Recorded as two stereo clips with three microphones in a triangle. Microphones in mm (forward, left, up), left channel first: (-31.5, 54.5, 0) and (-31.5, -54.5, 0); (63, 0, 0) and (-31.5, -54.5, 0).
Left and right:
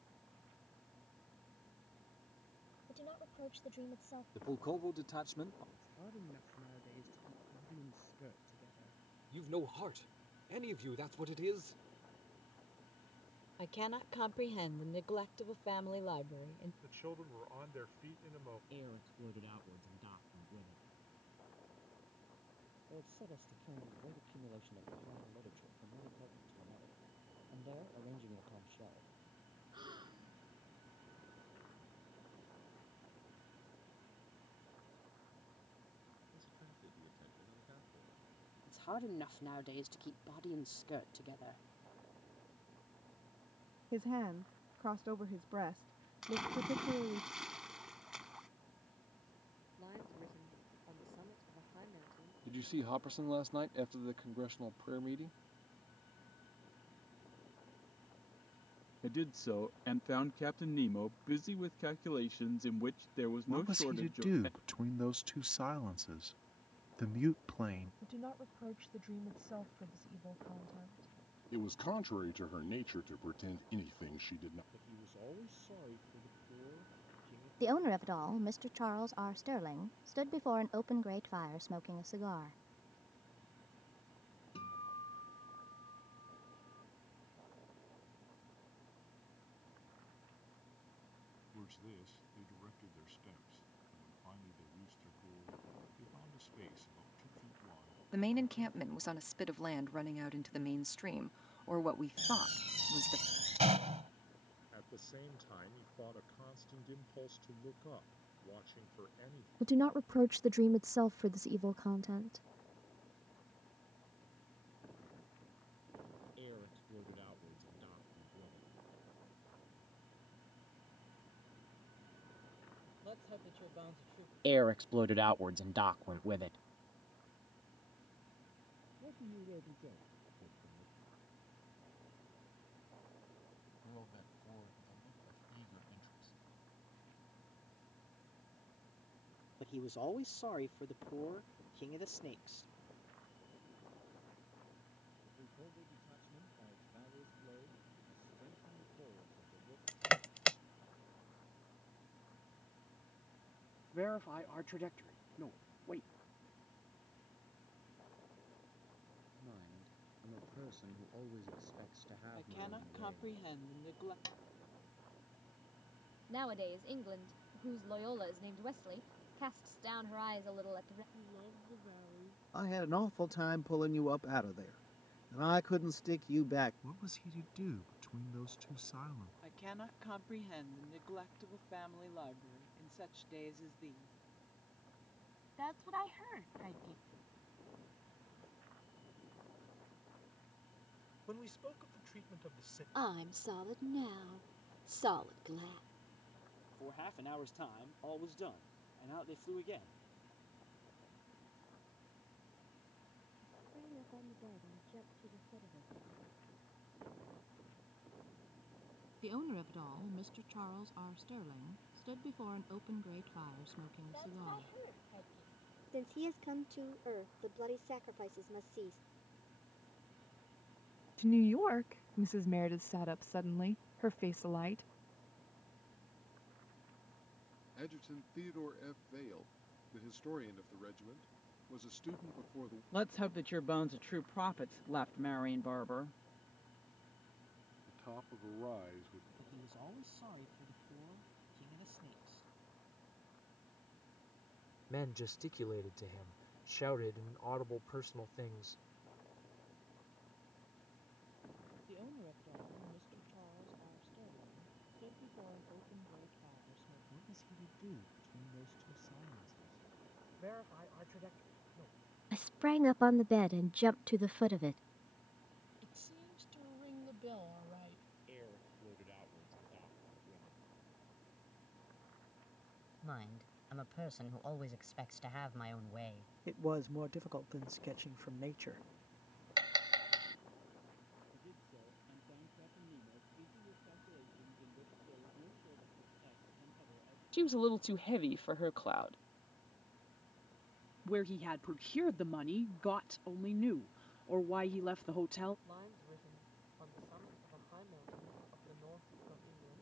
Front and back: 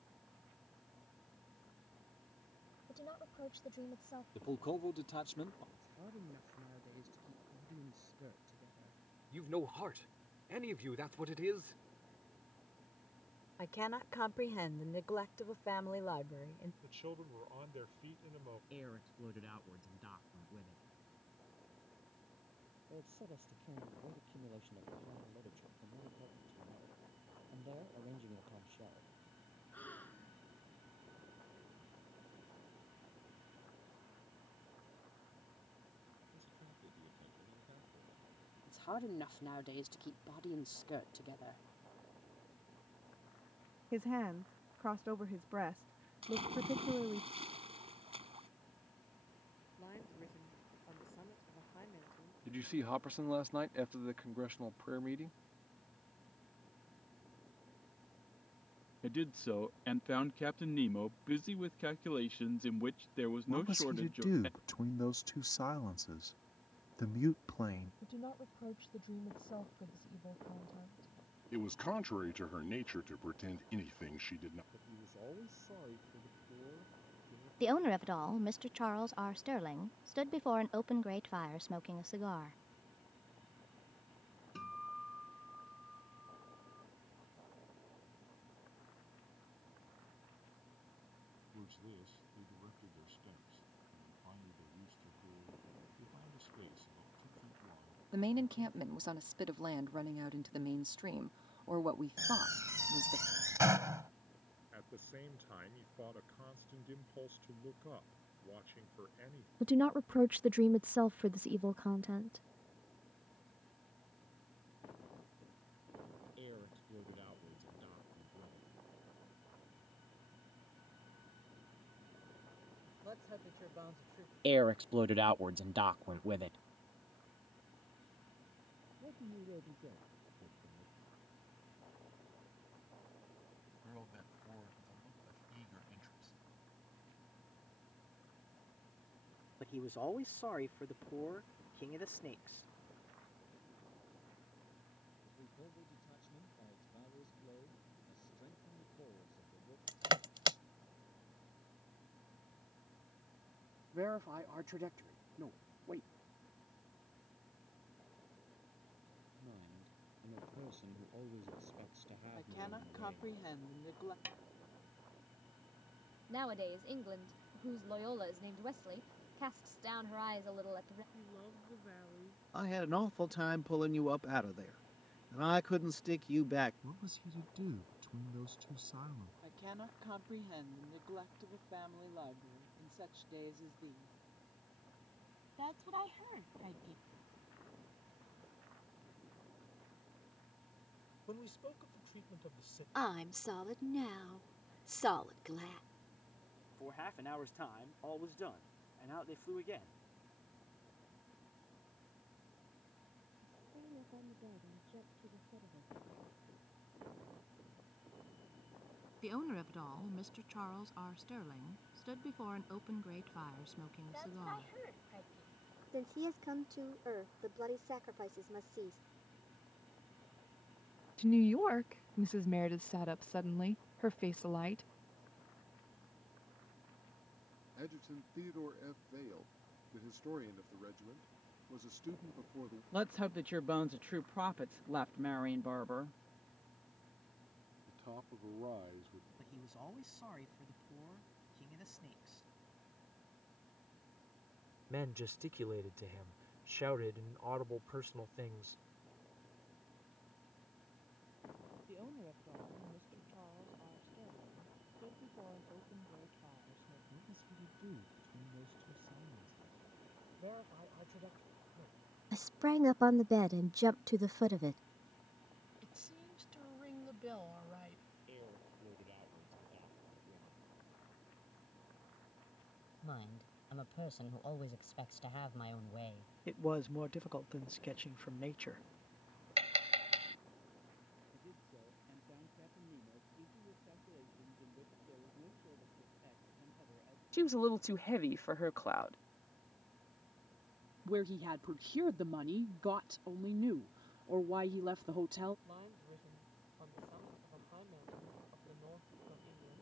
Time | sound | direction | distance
2.9 | a woman speaking | 80° left | ?
4.3 | a man speaking | 45° left | ?
5.7 | a woman speaking | 155° left | ?
9.3 | a man speaking | 75° right | ?
13.6 | a woman speaking | 95° left | ?
16.8 | a man speaking | 155° right | ?
18.7 | a man speaking | 65° right | ?
22.9 | a man speaking | 120° right | ?
29.7 | a gasp | 45° right | ?
36.3 | a man speaking | 135° right | ?
38.7 | a woman speaking | 60° left | ?
43.9 | a woman speaking | 80° right | ?
46.2 | a splash | 175° right | ?
49.8 | a woman speaking | 35° right | ?
52.5 | a man speaking | 75° right | ?
59.0 | a man speaking | 95° left | ?
63.5 | a man speaking | 15° right | ?
68.0 | a woman speaking | 10° right | ?
71.5 | a man speaking | 110° left | ?
74.7 | a man speaking | 90° right | ?
77.6 | a woman speaking | 75° right | ?
84.5 | a guitar | 120° left | ?
91.5 | a man speaking | straight behind | ?
98.1 | a woman speaking | 175° left | ?
102.2 | a door slam | 85° right | ?
104.7 | a man speaking | 140° left | ?
109.6 | a woman speaking | 90° right | ?
116.4 | a man speaking | 120° right | ?
123.0 | a woman speaking | 90° right | ?
124.4 | a man speaking | 125° right | ?
129.0 | a man speaking | 105° right | ?
133.8 | a man speaking | 125° left | ?
139.6 | a man speaking | 100° left | ?
145.2 | a man speaking | 20° right | ?
149.9 | crushing | 170° left | ?
153.9 | a man speaking | 160° left | ?
159.4 | a woman speaking | 145° right | ?
162.3 | a woman speaking | 75° left | ?
164.2 | a snare drum | 140° left | ?
166.3 | a woman speaking | 115° right | ?
171.1 | a woman speaking | 60° right | ?
172.5 | a man speaking | 115° left | ?
176.8 | a man speaking | 170° left | ?
179.4 | a woman speaking | 175° left | ?
185.6 | a woman speaking | 170° right | ?
191.3 | a man speaking | 5° left | ?
192.9 | a woman speaking | 55° right | ?
196.7 | a man speaking | 100° left | ?
203.4 | a woman speaking | 170° right | ?
209.2 | a woman speaking | 60° right | ?
214.1 | a woman speaking | 110° left | ?
215.9 | a woman speaking | 95° right | ?
221.2 | a woman speaking | 80° left | ?
227.8 | a man speaking | 170° left | ?
232.9 | a woman speaking | 150° left | ?
237.9 | a man speaking | 165° right | ?
239.4 | a man speaking | 65° right | ?
244.9 | a man speaking | 145° left | ?
251.9 | a woman speaking | 80° right | ?
257.1 | a man speaking | 175° left | ?
260.4 | a man speaking | 160° right | ?
262.3 | a woman speaking | 160° right | ?
265.8 | a woman speaking | 70° right | ?
268.3 | a man speaking | 170° right | ?
273.0 | a woman speaking | 5° left | ?
276.5 | a man speaking | 45° right | ?
279.6 | tapping | 135° right | ?
281.3 | a man speaking | 80° right | ?
287.3 | a woman speaking | 90° left | ?
291.1 | a woman speaking | 170° left | ?
295.6 | a woman speaking | 135° right | ?